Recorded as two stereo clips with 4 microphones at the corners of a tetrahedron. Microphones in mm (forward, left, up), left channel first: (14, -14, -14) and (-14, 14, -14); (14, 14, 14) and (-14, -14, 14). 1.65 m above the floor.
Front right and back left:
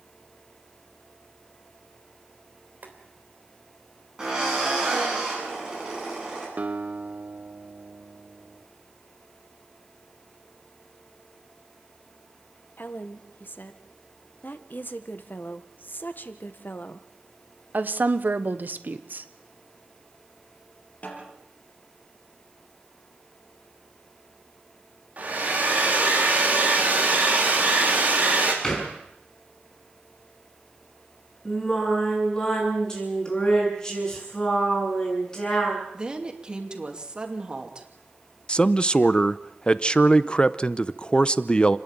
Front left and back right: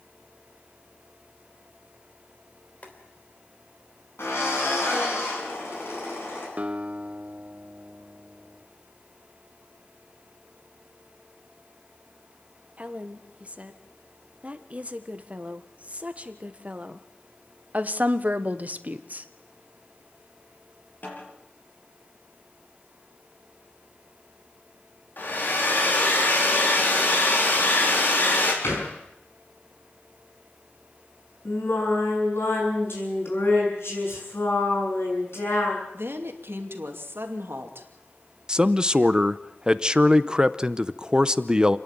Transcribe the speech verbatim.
Ellen, he said, that is a good fellow, such a good fellow. Of some verbal disputes. My London Bridge is falling down. Then it came to a sudden halt. Some disorder had surely crept into the course of the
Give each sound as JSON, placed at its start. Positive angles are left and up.
{"t": 2.8, "sound": "boiling", "azimuth_deg": 95, "distance_m": 3.0}
{"t": 4.2, "sound": "a drill", "azimuth_deg": 65, "distance_m": 10.0}
{"t": 6.6, "sound": "a guitar", "azimuth_deg": 180, "distance_m": 1.1}
{"t": 12.8, "sound": "a woman speaking", "azimuth_deg": -80, "distance_m": 1.5}
{"t": 17.7, "sound": "a woman speaking", "azimuth_deg": 175, "distance_m": 1.2}
{"t": 21.0, "sound": "a snare drum", "azimuth_deg": 0, "distance_m": 5.5}
{"t": 25.2, "sound": "a hair dryer", "azimuth_deg": 85, "distance_m": 4.0}
{"t": 28.6, "sound": "a thud", "azimuth_deg": 30, "distance_m": 5.5}
{"t": 31.4, "sound": "singing", "azimuth_deg": 30, "distance_m": 7.5}
{"t": 35.9, "sound": "a woman speaking", "azimuth_deg": -155, "distance_m": 2.5}
{"t": 38.5, "sound": "a man speaking", "azimuth_deg": -85, "distance_m": 0.7}